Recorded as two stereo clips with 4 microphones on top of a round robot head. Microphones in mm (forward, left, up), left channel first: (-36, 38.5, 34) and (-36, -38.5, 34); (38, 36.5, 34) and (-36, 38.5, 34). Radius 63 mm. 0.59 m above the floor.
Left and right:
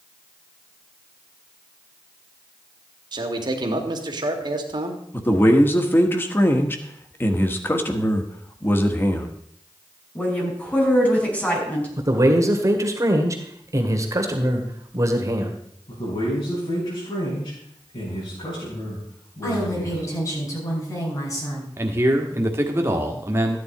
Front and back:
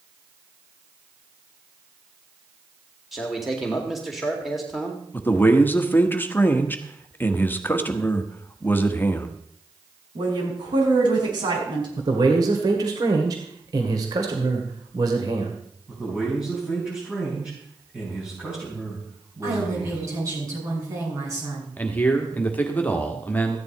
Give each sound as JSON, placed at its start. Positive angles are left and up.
{"t": 3.1, "sound": "a man speaking", "azimuth_deg": -90, "distance_m": 2.0}
{"t": 5.1, "sound": "a man speaking", "azimuth_deg": 45, "distance_m": 1.3}
{"t": 10.2, "sound": "a woman speaking", "azimuth_deg": 160, "distance_m": 5.0}
{"t": 12.0, "sound": "a man speaking", "azimuth_deg": -135, "distance_m": 1.8}
{"t": 15.9, "sound": "a man speaking", "azimuth_deg": 105, "distance_m": 5.5}
{"t": 19.4, "sound": "a woman speaking", "azimuth_deg": 135, "distance_m": 7.5}
{"t": 21.8, "sound": "a man speaking", "azimuth_deg": -55, "distance_m": 1.5}